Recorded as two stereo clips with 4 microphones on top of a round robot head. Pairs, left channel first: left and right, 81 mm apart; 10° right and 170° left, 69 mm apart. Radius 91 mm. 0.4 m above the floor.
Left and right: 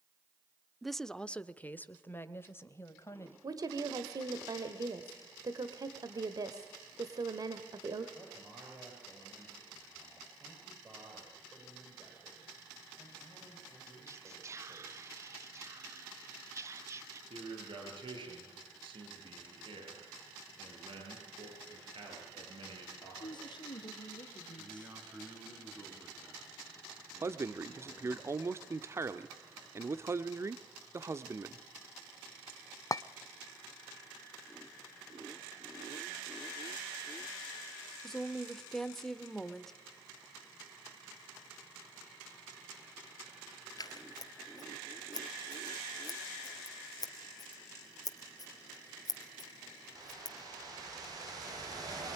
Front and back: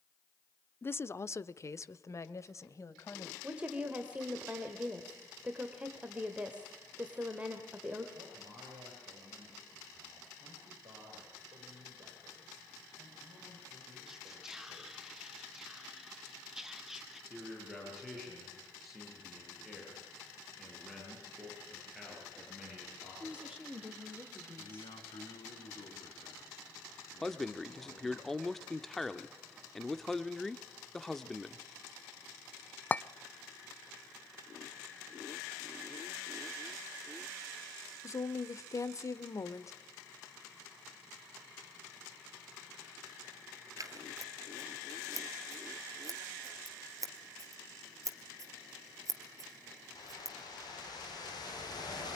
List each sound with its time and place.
0.8 s a woman speaking: 5° right, 0.8 m; by 3.3 s 30° left, 2.5 m
3.4 s a woman speaking: 120° right, 1.9 m
8.2 s a man speaking: 155° right, 9 m
14.1 s whispering: 110° right, 1.0 m
17.3 s a man speaking: 100° right, 9 m
23.1 s a woman speaking: 95° left, 2.5 m
24.6 s a man speaking: 20° right, 6.5 m
27.2 s a man speaking: 95° right, 0.9 m
32.9 s a clink: 55° left, 0.6 m
38.0 s a woman speaking: 5° left, 1.4 m
43.8 s scissors: 130° left, 2 m
50.0 s a whoosh: 45° right, 7 m